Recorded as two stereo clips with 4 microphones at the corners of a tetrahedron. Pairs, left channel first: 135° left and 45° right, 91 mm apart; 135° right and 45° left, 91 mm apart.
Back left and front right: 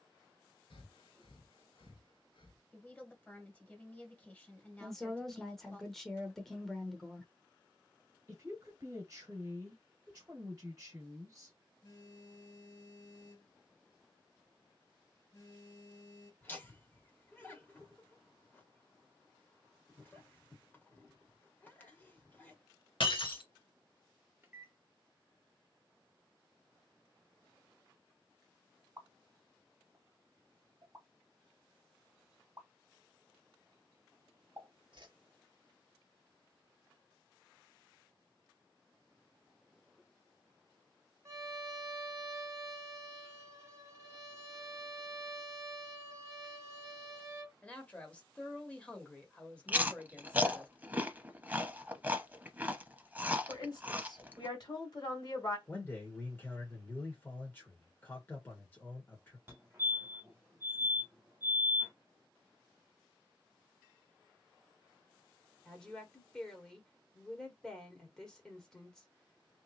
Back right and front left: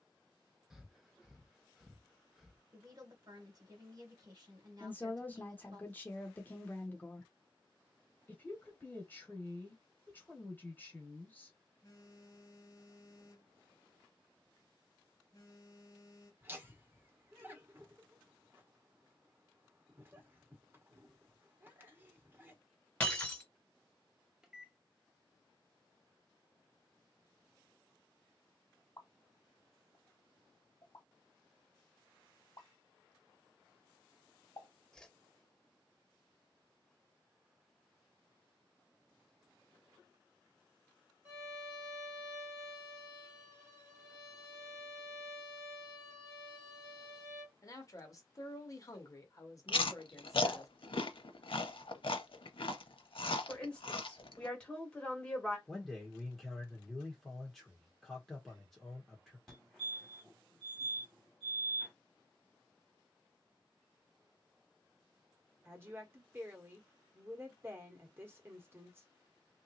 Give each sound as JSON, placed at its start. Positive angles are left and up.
{"t": 0.7, "sound": "breathing", "azimuth_deg": 130, "distance_m": 1.1}
{"t": 2.7, "sound": "a woman speaking", "azimuth_deg": 70, "distance_m": 1.4}
{"t": 4.8, "sound": "a woman speaking", "azimuth_deg": -140, "distance_m": 0.8}
{"t": 8.3, "sound": "a woman speaking", "azimuth_deg": -80, "distance_m": 1.3}
{"t": 11.8, "sound": "a phone buzzing", "azimuth_deg": 180, "distance_m": 1.1}
{"t": 16.4, "sound": "laughter", "azimuth_deg": 90, "distance_m": 1.3}
{"t": 23.0, "sound": "breaking glass", "azimuth_deg": 150, "distance_m": 1.9}
{"t": 24.4, "sound": "a microwave", "azimuth_deg": -30, "distance_m": 0.8}
{"t": 29.0, "sound": "a pop", "azimuth_deg": -95, "distance_m": 0.7}
{"t": 34.9, "sound": "a whoosh", "azimuth_deg": -55, "distance_m": 0.7}
{"t": 41.2, "sound": "a violin", "azimuth_deg": 0, "distance_m": 1.2}
{"t": 47.6, "sound": "a man speaking", "azimuth_deg": -155, "distance_m": 1.2}
{"t": 49.7, "sound": "chewing", "azimuth_deg": -115, "distance_m": 0.5}
{"t": 53.5, "sound": "a woman speaking", "azimuth_deg": 150, "distance_m": 1.8}
{"t": 55.7, "sound": "a man speaking", "azimuth_deg": 145, "distance_m": 1.2}
{"t": 59.5, "sound": "a fire alarm", "azimuth_deg": -55, "distance_m": 1.9}
{"t": 65.7, "sound": "a woman speaking", "azimuth_deg": 60, "distance_m": 1.4}